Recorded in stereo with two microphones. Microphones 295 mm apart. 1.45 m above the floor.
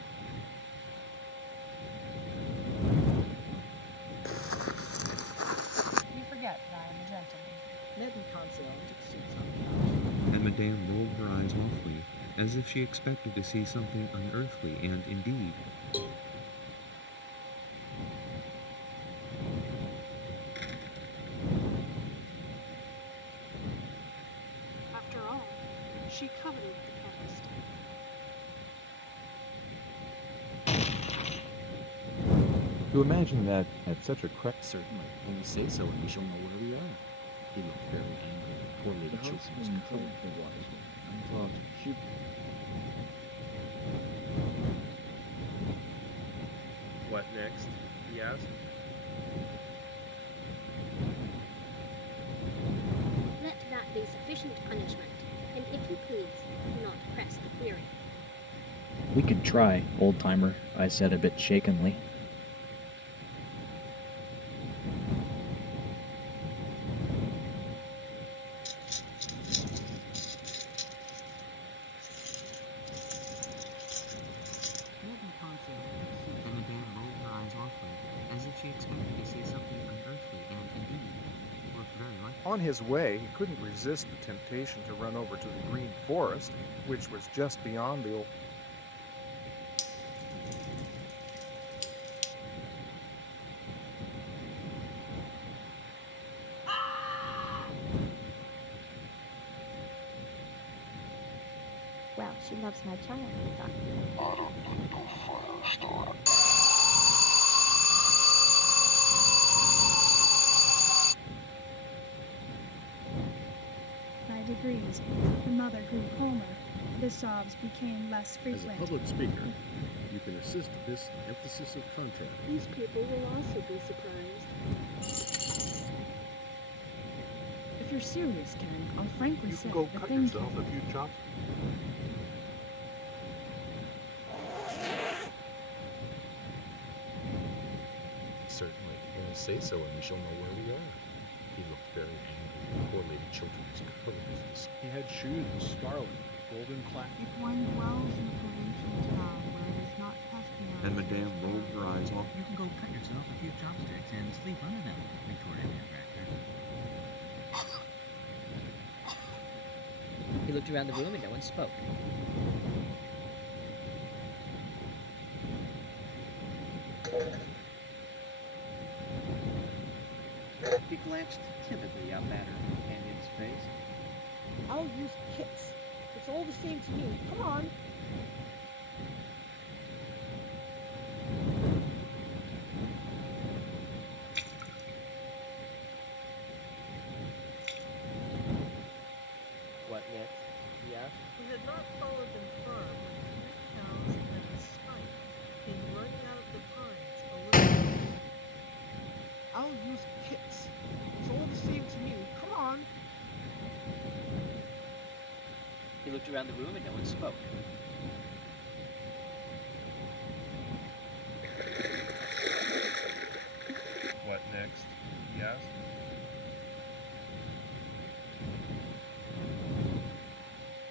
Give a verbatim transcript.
You forget that I am a gentleman. Let me conceal to suit something. And Madame rolled her eyes awfully, as if she expected to see something unearthly, and, indeed, after all, she coveted the candlestick. To imagine that at such a crack. Certainly. When you say so, and we shall know where we are. He looked very angry. Poor Lady Chiltern was covered. Wisely, and thought she. What next? He asked. Let that be sufficient punishment, and if you please, do not press the query. We could try, old-timer, I said a bit shakenly. And Madame rolled her eyes awfully, as if she expected to see something unearthly, and, indeed, looked very like it. On his way, he couldn't resist the temptation to run over to the Green Forest, which was just beyond the old... Well, she loves my child, he thought. I don't need no firestorm. By degrees, the mother grew calmer. The sobs became less frequent. As a public speaker, you can assist this emphasis of contrast. These people will also be surprised. If you're serious, Ken, I'll frankly you say you can go cut yourself if you chop. Certainly. Only say so, and we shall know where we are. He looked very angry. Poor Lady Chiltern was covered with dismay. He had shoes of scarlet, golden clasp. It winds well in a provincial town where it is not customary. And Madame rolled her eyes off. You can go cut yourself a few chopsticks and sleep under them, retorted Ned Rector. He looked around the room and no one spoke. He glanced timidly up at her companion's face. I'll use kicks. It's all the same to me. Come on. What next? He asked. He had not followed them far when three cows and a spike came running out of the pines a little. I'll use kicks. It's all the same to me. Come on. He looked around the room and no one spoke. What next? He asked.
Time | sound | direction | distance
4.2 | running footsteps | 45° left (ahead or behind) | ?
6.1 | a woman speaking | 10° right (ahead or behind) | ?
8.0 | a man speaking | 55° left (ahead or behind) | ?
10.3 | a man speaking | 85° left | ?
15.9 | a cowbell | 5° right (ahead or behind) | ?
20.6 | a door slam | 35° right (ahead or behind) | ?
24.9 | a woman speaking | 85° left | ?
30.7 | an explosion | 20° left (ahead or behind) | ?
32.9 | a man speaking | 20° right (ahead or behind) | ?
34.6 | a man speaking | 65° right (ahead or behind) | ?
39.1 | a man speaking | 75° right (ahead or behind) | ?
47.1 | a man speaking | 40° right (ahead or behind) | ?
53.4 | a woman speaking | 40° right (ahead or behind) | ?
59.1 | a man speaking | 30° left (ahead or behind) | ?
68.7 | a dropped coin | 40° left (ahead or behind) | ?
75.0 | a man speaking | 65° right (ahead or behind) | ?
76.4 | a man speaking | 60° left (ahead or behind) | ?
82.5 | a man speaking | 10° left (ahead or behind) | ?
89.8 | dripping | 25° left (ahead or behind) | ?
96.7 | a scream | 55° right (ahead or behind) | ?
102.2 | a woman speaking | 5° right (ahead or behind) | ?
104.2 | laughter | 20° left (ahead or behind) | ?
106.3 | an alarm | 60° left (ahead or behind) | ?
111.2 | an explosion | 25° left (ahead or behind) | ?
114.3 | a woman speaking | 35° right (ahead or behind) | ?
118.5 | a man speaking | 30° left (ahead or behind) | ?
122.5 | a woman speaking | 45° right (ahead or behind) | ?
125.0 | a dropped coin | 20° left (ahead or behind) | ?
127.8 | a woman speaking | 45° left (ahead or behind) | ?
129.5 | a man speaking | 10° right (ahead or behind) | ?
134.3 | a zipper | centre (ahead or behind) | ?
138.5 | a man speaking | 70° left (ahead or behind) | ?
144.8 | a man speaking | 5° right (ahead or behind) | ?
147.2 | a woman speaking | 80° right | ?
150.8 | a man speaking | 60° right (ahead or behind) | ?
152.3 | a man speaking | 40° right (ahead or behind) | ?
157.5 | a cough | 80° left | ?
160.5 | a man speaking | 35° left (ahead or behind) | ?
167.0 | dishes clattering | 15° right (ahead or behind) | ?
170.9 | a man speaking | 35° right (ahead or behind) | ?
174.7 | a woman speaking | 20° right (ahead or behind) | ?
184.3 | a splash | 40° right (ahead or behind) | ?
189.9 | a man speaking | 20° right (ahead or behind) | ?
191.4 | a woman speaking | 50° left (ahead or behind) | ?
197.5 | a gunshot | 30° left (ahead or behind) | ?
199.5 | a woman speaking | 65° left (ahead or behind) | ?
206.1 | a man speaking | centre (ahead or behind) | ?
211.4 | a splash | 35° right (ahead or behind) | ?
214.2 | a man speaking | 35° right (ahead or behind) | ?